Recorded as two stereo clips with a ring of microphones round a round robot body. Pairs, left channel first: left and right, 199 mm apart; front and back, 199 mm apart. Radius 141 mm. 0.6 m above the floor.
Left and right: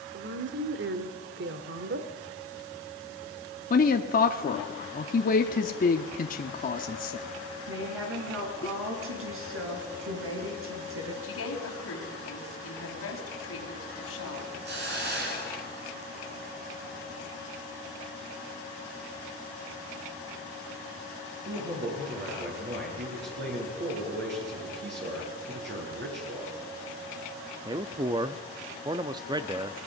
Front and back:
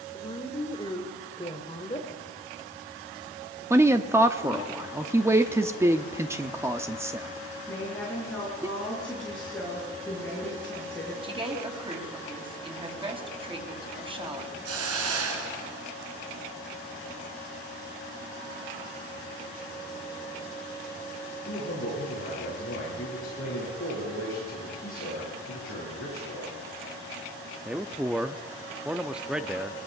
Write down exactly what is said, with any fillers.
When he had thought for a while, he waved his big, pinching claws and said, "May heaven help all to do so who may be tempted." She gave a proof of this in her first treatment of Charlotte. In the humble home of Black and White, we will explain in full the relations of the peace art to the German ritual art. They were poor, ornament was threadbare,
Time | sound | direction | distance
0.1 | a woman speaking | 75° right | 1.5 m
3.7 | a woman speaking | 110° left | 1.0 m
7.7 | a woman speaking | 85° right | 6.5 m
11.2 | a woman speaking | 115° left | 4.5 m
14.7 | a hiss | 150° right | 2.5 m
21.4 | a man speaking | 60° right | 9 m
27.6 | a man speaking | 100° right | 0.6 m